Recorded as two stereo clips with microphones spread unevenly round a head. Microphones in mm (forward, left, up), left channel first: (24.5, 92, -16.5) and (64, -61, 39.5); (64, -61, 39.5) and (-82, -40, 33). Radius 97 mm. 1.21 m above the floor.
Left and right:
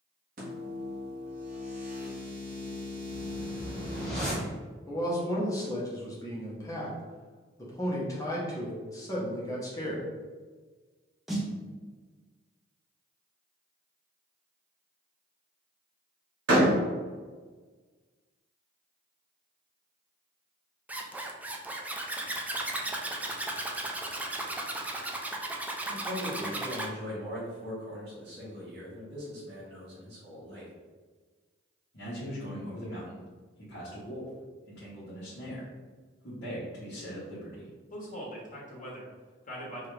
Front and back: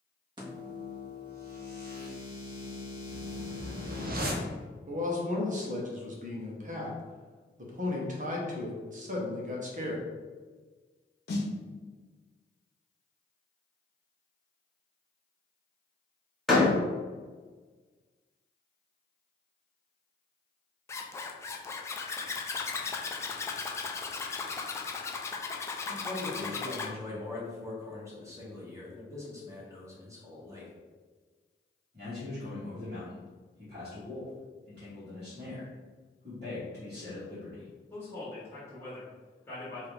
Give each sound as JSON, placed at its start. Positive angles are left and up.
{"t": 0.4, "sound": "a microwave", "azimuth_deg": -130, "distance_m": 1.6}
{"t": 3.1, "sound": "a whoosh", "azimuth_deg": -170, "distance_m": 0.8}
{"t": 4.9, "sound": "a man speaking", "azimuth_deg": 160, "distance_m": 1.0}
{"t": 11.3, "sound": "a snare drum", "azimuth_deg": 15, "distance_m": 0.9}
{"t": 16.5, "sound": "a door slam", "azimuth_deg": -100, "distance_m": 1.8}
{"t": 20.9, "sound": "a zipper", "azimuth_deg": 40, "distance_m": 0.5}
{"t": 25.9, "sound": "a man speaking", "azimuth_deg": -120, "distance_m": 1.9}
{"t": 31.9, "sound": "a man speaking", "azimuth_deg": 120, "distance_m": 1.3}
{"t": 37.9, "sound": "a man speaking", "azimuth_deg": 70, "distance_m": 1.5}